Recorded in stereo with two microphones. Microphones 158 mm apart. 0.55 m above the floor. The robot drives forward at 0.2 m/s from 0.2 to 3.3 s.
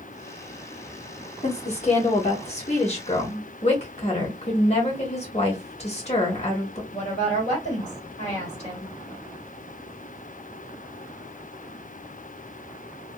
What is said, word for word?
That's the scandal about the Swedish girl. Wickcutter could never get his wife to stir out of the... What about our weapons? I asked him.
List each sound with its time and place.
1.4 s a woman speaking: 45° left (ahead or behind), 1.1 m
6.9 s a woman speaking: 45° left (ahead or behind), 2 m